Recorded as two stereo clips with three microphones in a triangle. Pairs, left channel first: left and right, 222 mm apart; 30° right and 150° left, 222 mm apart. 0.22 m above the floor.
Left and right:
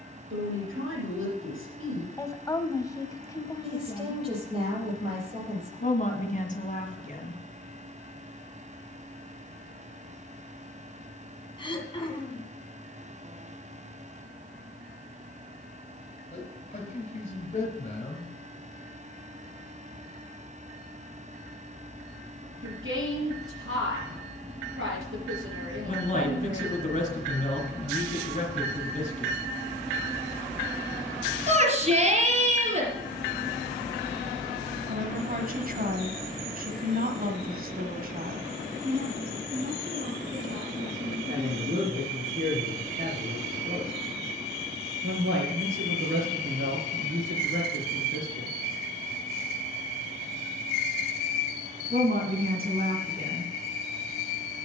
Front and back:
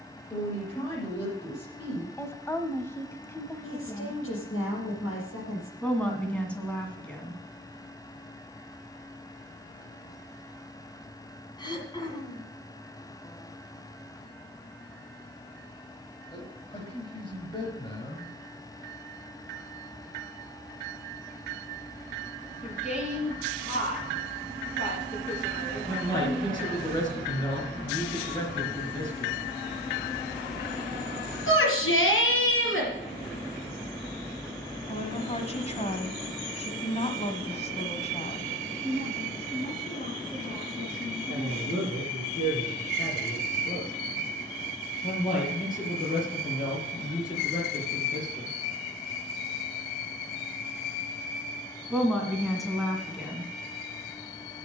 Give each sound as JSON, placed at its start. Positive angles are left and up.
{"t": 0.3, "sound": "a woman speaking", "azimuth_deg": -95, "distance_m": 6.0}
{"t": 2.2, "sound": "a woman speaking", "azimuth_deg": 35, "distance_m": 1.0}
{"t": 3.6, "sound": "a woman speaking", "azimuth_deg": -30, "distance_m": 6.0}
{"t": 5.8, "sound": "a woman speaking", "azimuth_deg": 50, "distance_m": 2.0}
{"t": 11.6, "sound": "throat clearing", "azimuth_deg": 30, "distance_m": 2.5}
{"t": 16.3, "sound": "a man speaking", "azimuth_deg": 35, "distance_m": 4.0}
{"t": 22.6, "sound": "a woman speaking", "azimuth_deg": -85, "distance_m": 4.5}
{"t": 25.9, "sound": "a man speaking", "azimuth_deg": 35, "distance_m": 4.0}
{"t": 31.5, "sound": "a shout", "azimuth_deg": -35, "distance_m": 4.5}
{"t": 34.9, "sound": "a woman speaking", "azimuth_deg": -75, "distance_m": 1.5}
{"t": 38.8, "sound": "a woman speaking", "azimuth_deg": -75, "distance_m": 3.0}
{"t": 41.3, "sound": "a man speaking", "azimuth_deg": -50, "distance_m": 6.5}
{"t": 45.0, "sound": "a man speaking", "azimuth_deg": -75, "distance_m": 5.5}
{"t": 51.9, "sound": "a woman speaking", "azimuth_deg": -120, "distance_m": 2.5}